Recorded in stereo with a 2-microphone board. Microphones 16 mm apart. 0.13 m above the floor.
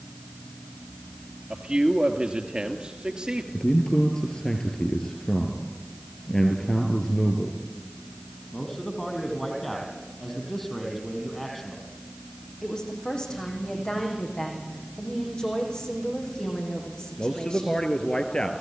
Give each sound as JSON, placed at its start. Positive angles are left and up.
{"t": 1.5, "sound": "a man speaking", "side_deg": -55, "distance_m": 2.5}
{"t": 3.5, "sound": "a man speaking", "side_deg": 40, "distance_m": 2.5}
{"t": 8.5, "sound": "a man speaking", "side_deg": 15, "distance_m": 5.5}
{"t": 12.6, "sound": "a woman speaking", "side_deg": 50, "distance_m": 7.0}
{"t": 17.2, "sound": "a man speaking", "side_deg": 55, "distance_m": 2.5}